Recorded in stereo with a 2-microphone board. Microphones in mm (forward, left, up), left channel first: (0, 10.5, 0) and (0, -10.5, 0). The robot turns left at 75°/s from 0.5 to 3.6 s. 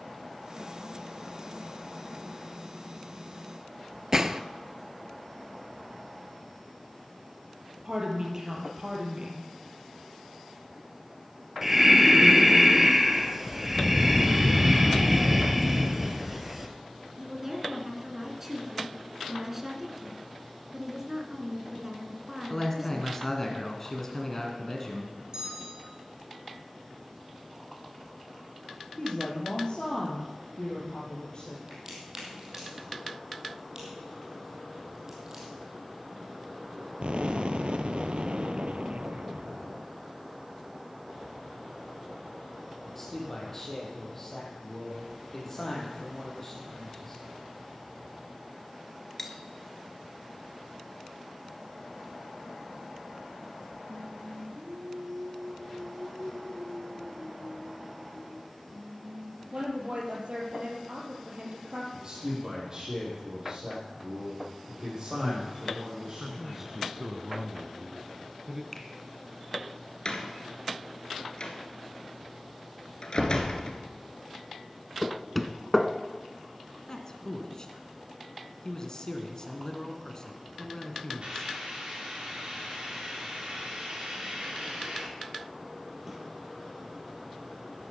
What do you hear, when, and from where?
4.1 s a gunshot: 30° right (ahead or behind), 0.5 m
7.8 s a woman speaking: 35° right (ahead or behind), 3.5 m
11.6 s breathing: 15° right (ahead or behind), 1.5 m
17.2 s a woman speaking: 15° right (ahead or behind), 2 m
22.5 s a man speaking: 20° left (ahead or behind), 1.8 m
25.3 s a bell: 35° right (ahead or behind), 5 m
29.0 s a woman speaking: 45° left (ahead or behind), 3.5 m
31.7 s a crack: 25° right (ahead or behind), 4 m
37.0 s an explosion: 70° right (ahead or behind), 0.9 m
42.9 s a man speaking: 20° left (ahead or behind), 4.5 m
49.2 s cutlery clinking: 10° left (ahead or behind), 1.5 m
53.9 s singing: 60° right (ahead or behind), 3.5 m
59.5 s a woman speaking: 65° right (ahead or behind), 3.5 m
61.9 s a man speaking: 30° right (ahead or behind), 6.5 m
66.2 s a man speaking: 15° right (ahead or behind), 1.1 m
68.7 s a finger snap: 20° left (ahead or behind), 1.8 m
70.0 s a door slam: 45° left (ahead or behind), 1.6 m
75.0 s knocking: 10° left (ahead or behind), 0.9 m
76.9 s a man speaking: 35° left (ahead or behind), 1.6 m
81.2 s a hiss: 50° right (ahead or behind), 8 m
86.1 s a snare drum: 25° right (ahead or behind), 2.5 m